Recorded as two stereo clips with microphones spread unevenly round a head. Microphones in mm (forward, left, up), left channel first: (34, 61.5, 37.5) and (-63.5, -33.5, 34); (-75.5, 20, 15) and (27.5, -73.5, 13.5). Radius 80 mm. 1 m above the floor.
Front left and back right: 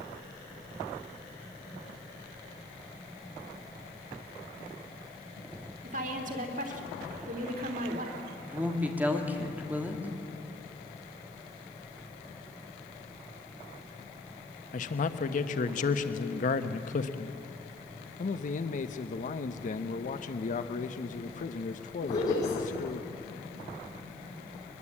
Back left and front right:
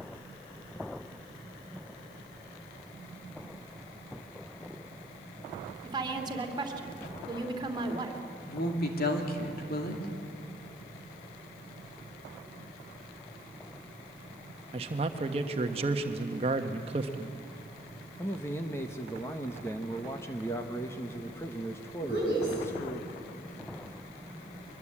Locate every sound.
5.8 s a woman speaking: 100° right, 3 m
8.5 s a woman speaking: 145° left, 2.5 m
14.7 s a man speaking: 10° left, 1.2 m
18.2 s a man speaking: 65° left, 1.1 m
22.0 s a woman speaking: 110° left, 9.5 m